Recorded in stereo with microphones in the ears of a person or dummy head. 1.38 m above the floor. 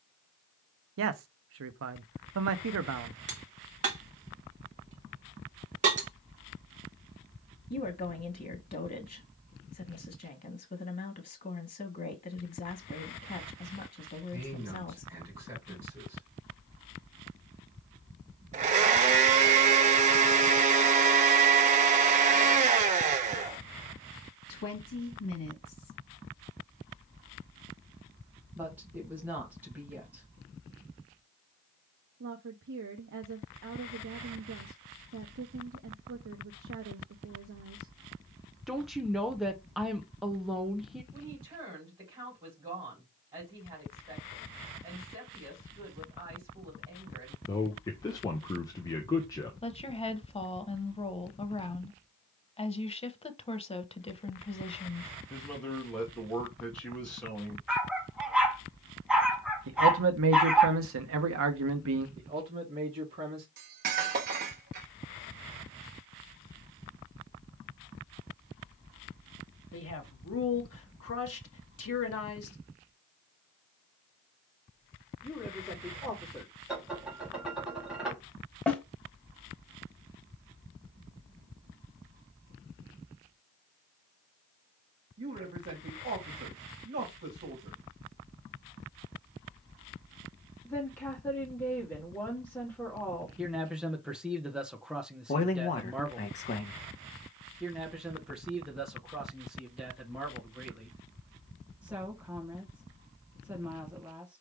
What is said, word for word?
Yes, she replied, but my feet are bound. You are going into your dotage, said Missus Jenkins, with an amount of scorn so great that it exasperated Ketch as much as the words Pay themselves. And acceptances. Twenty minutes. But it was not to be yet. Lawford peered, as if out of the gathering dusk that thickened and flickered with shadows before his eyes. Don't you know that I am alone here? When he turned, the Count was gone, as he had expected, and Sepia stood with eyes full of anger and fear. So, if this one proves to be a good gem... Let your head fall and roll around. As you shift the torso to different positions... His mother let the work that she was sewing... The ultimate major premise in every argument being... The ultimate major premise... They have ruled, crushed, tyrannized... You represent the officers. You represent the officers, not the soldiers. Then Catherine Gavin, once and for all. Here Napishim perceived the vessel crossing the sea Boiling of death water, and marveled. I exclaimed. Here Napishim perceived the vessel crossing the sea of death and marveled greatly. So, comrades, said Miles at last,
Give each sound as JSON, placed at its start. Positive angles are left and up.
{"t": 1.0, "sound": "a man speaking", "side_deg": -75, "distance_m": 0.6}
{"t": 3.3, "sound": "a crack", "side_deg": -40, "distance_m": 0.9}
{"t": 7.7, "sound": "a woman speaking", "side_deg": 40, "distance_m": 1.1}
{"t": 14.3, "sound": "a man speaking", "side_deg": -20, "distance_m": 3.5}
{"t": 18.5, "sound": "a blender", "side_deg": -35, "distance_m": 0.5}
{"t": 24.5, "sound": "a woman speaking", "side_deg": 75, "distance_m": 1.3}
{"t": 28.6, "sound": "a woman speaking", "side_deg": -10, "distance_m": 1.7}
{"t": 32.2, "sound": "a woman speaking", "side_deg": -60, "distance_m": 0.6}
{"t": 38.7, "sound": "a woman speaking", "side_deg": -5, "distance_m": 0.8}
{"t": 41.1, "sound": "a woman speaking", "side_deg": -15, "distance_m": 3.5}
{"t": 47.5, "sound": "a man speaking", "side_deg": 15, "distance_m": 0.7}
{"t": 49.6, "sound": "a woman speaking", "side_deg": 25, "distance_m": 0.9}
{"t": 55.3, "sound": "a man speaking", "side_deg": 5, "distance_m": 1.7}
{"t": 57.7, "sound": "a dog barking", "side_deg": -10, "distance_m": 0.8}
{"t": 59.7, "sound": "a man speaking", "side_deg": -85, "distance_m": 1.0}
{"t": 62.2, "sound": "a man speaking", "side_deg": -40, "distance_m": 1.6}
{"t": 63.6, "sound": "cutlery clinking", "side_deg": -50, "distance_m": 0.9}
{"t": 69.7, "sound": "a man speaking", "side_deg": 70, "distance_m": 1.2}
{"t": 75.2, "sound": "a man speaking", "side_deg": 5, "distance_m": 2.0}
{"t": 76.7, "sound": "dishes clattering", "side_deg": -5, "distance_m": 1.6}
{"t": 78.7, "sound": "a snare drum", "side_deg": 10, "distance_m": 1.3}
{"t": 85.2, "sound": "a man speaking", "side_deg": -40, "distance_m": 1.9}
{"t": 90.7, "sound": "a woman speaking", "side_deg": 10, "distance_m": 2.0}
{"t": 93.4, "sound": "a man speaking", "side_deg": -5, "distance_m": 0.7}
{"t": 95.3, "sound": "a man speaking", "side_deg": 40, "distance_m": 0.9}
{"t": 97.6, "sound": "a man speaking", "side_deg": 0, "distance_m": 1.5}
{"t": 101.8, "sound": "a woman speaking", "side_deg": -10, "distance_m": 1.5}